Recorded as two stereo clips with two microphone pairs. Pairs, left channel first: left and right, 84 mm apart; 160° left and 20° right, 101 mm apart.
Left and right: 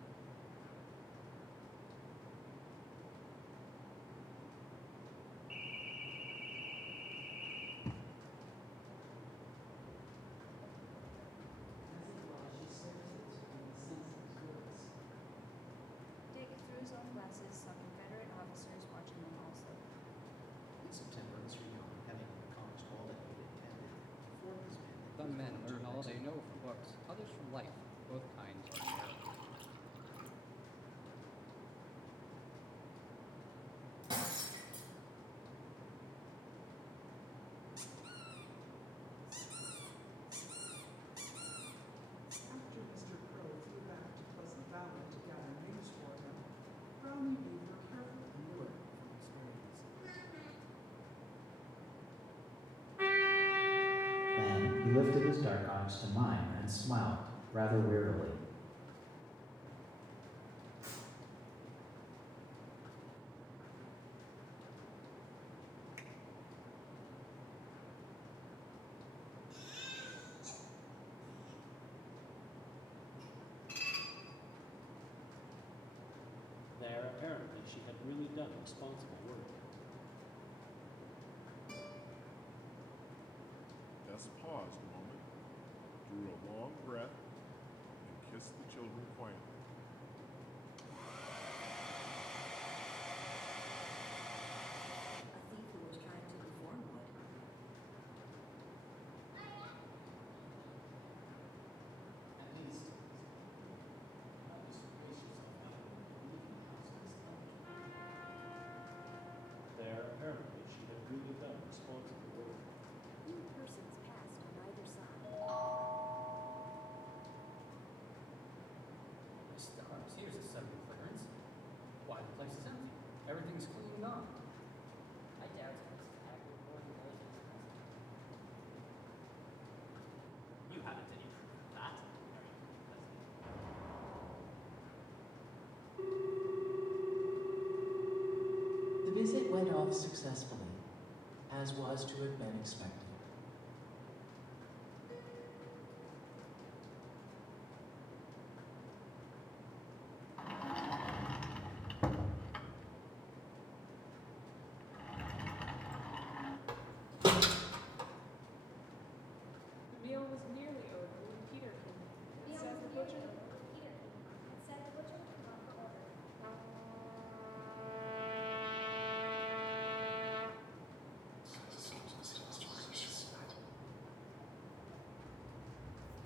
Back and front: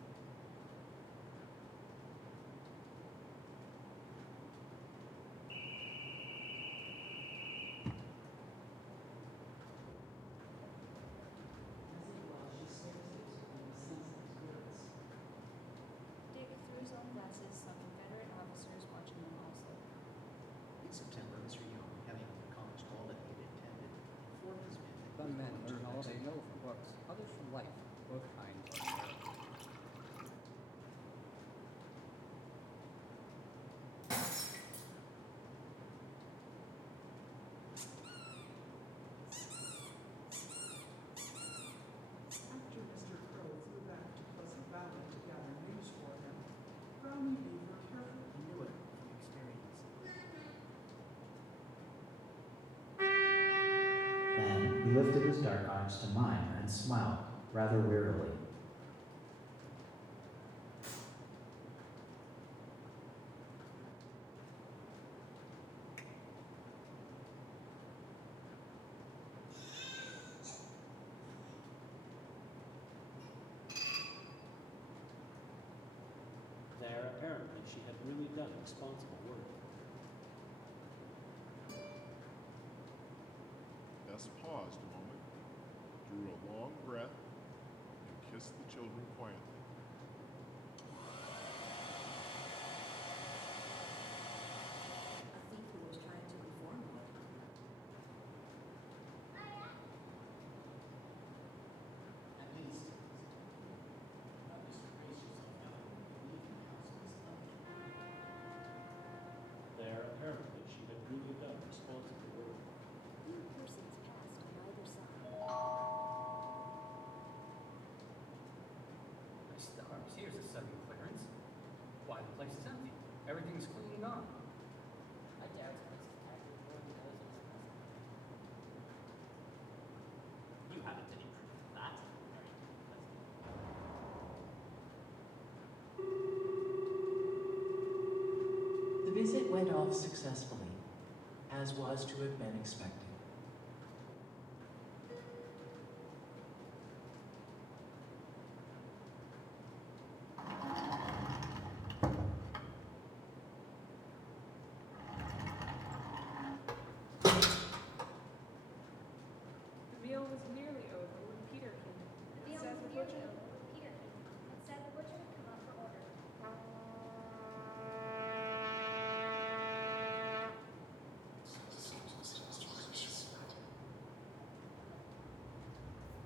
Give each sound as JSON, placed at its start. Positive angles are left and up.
{"t": 5.5, "sound": "an alarm", "azimuth_deg": -5, "distance_m": 1.7}
{"t": 7.8, "sound": "a thud", "azimuth_deg": 70, "distance_m": 0.6}
{"t": 9.8, "sound": "footsteps", "azimuth_deg": 30, "distance_m": 4.0}
{"t": 11.9, "sound": "a woman speaking", "azimuth_deg": -25, "distance_m": 5.0}
{"t": 16.3, "sound": "a woman speaking", "azimuth_deg": 135, "distance_m": 1.0}
{"t": 20.8, "sound": "a man speaking", "azimuth_deg": 80, "distance_m": 2.5}
{"t": 25.2, "sound": "a man speaking", "azimuth_deg": -165, "distance_m": 0.6}
{"t": 28.7, "sound": "a splash", "azimuth_deg": -105, "distance_m": 0.6}
{"t": 34.0, "sound": "breaking glass", "azimuth_deg": -70, "distance_m": 5.0}
{"t": 37.8, "sound": "a squeak", "azimuth_deg": -50, "distance_m": 1.1}
{"t": 42.5, "sound": "a woman speaking", "azimuth_deg": -45, "distance_m": 4.5}
{"t": 48.3, "sound": "a man speaking", "azimuth_deg": -115, "distance_m": 2.0}
{"t": 49.9, "sound": "a child speaking", "azimuth_deg": 0, "distance_m": 4.5}
{"t": 53.0, "sound": "a trumpet", "azimuth_deg": -50, "distance_m": 0.9}
{"t": 54.4, "sound": "a man speaking", "azimuth_deg": -70, "distance_m": 2.5}
{"t": 60.8, "sound": "a clap", "azimuth_deg": -35, "distance_m": 6.0}
{"t": 66.0, "sound": "a finger snap", "azimuth_deg": -140, "distance_m": 1.3}
{"t": 69.5, "sound": "a baby crying", "azimuth_deg": -5, "distance_m": 5.0}
{"t": 73.7, "sound": "dishes clattering", "azimuth_deg": 25, "distance_m": 2.5}
{"t": 76.8, "sound": "a man speaking", "azimuth_deg": 110, "distance_m": 1.1}
{"t": 81.7, "sound": "a guitar", "azimuth_deg": 15, "distance_m": 3.5}
{"t": 84.1, "sound": "a man speaking", "azimuth_deg": 85, "distance_m": 0.6}
{"t": 90.8, "sound": "a hair dryer", "azimuth_deg": 170, "distance_m": 0.8}
{"t": 95.3, "sound": "a woman speaking", "azimuth_deg": 25, "distance_m": 3.0}
{"t": 99.3, "sound": "a child speaking", "azimuth_deg": -85, "distance_m": 1.5}
{"t": 102.4, "sound": "a man speaking", "azimuth_deg": -45, "distance_m": 5.5}
{"t": 107.6, "sound": "a trumpet", "azimuth_deg": 25, "distance_m": 4.5}
{"t": 109.7, "sound": "a man speaking", "azimuth_deg": -40, "distance_m": 4.5}
{"t": 113.2, "sound": "a woman speaking", "azimuth_deg": 150, "distance_m": 0.8}
{"t": 115.2, "sound": "a chime", "azimuth_deg": -100, "distance_m": 2.5}
{"t": 119.5, "sound": "a man speaking", "azimuth_deg": -100, "distance_m": 2.5}
{"t": 125.4, "sound": "a man speaking", "azimuth_deg": 120, "distance_m": 2.0}
{"t": 130.7, "sound": "a man speaking", "azimuth_deg": 35, "distance_m": 2.5}
{"t": 133.4, "sound": "an explosion", "azimuth_deg": -5, "distance_m": 4.5}
{"t": 136.0, "sound": "a ringtone", "azimuth_deg": -70, "distance_m": 0.7}
{"t": 139.1, "sound": "a woman speaking", "azimuth_deg": -80, "distance_m": 3.5}
{"t": 145.1, "sound": "a piano", "azimuth_deg": 45, "distance_m": 1.8}
{"t": 150.4, "sound": "a sliding door", "azimuth_deg": 20, "distance_m": 0.6}
{"t": 156.7, "sound": "a door slam", "azimuth_deg": -70, "distance_m": 1.1}
{"t": 159.9, "sound": "a woman speaking", "azimuth_deg": 85, "distance_m": 2.0}
{"t": 162.3, "sound": "a woman speaking", "azimuth_deg": 80, "distance_m": 2.5}
{"t": 166.4, "sound": "a trumpet", "azimuth_deg": -75, "distance_m": 0.7}
{"t": 171.4, "sound": "whispering", "azimuth_deg": -5, "distance_m": 4.0}
{"t": 173.6, "sound": "footsteps", "azimuth_deg": -20, "distance_m": 3.0}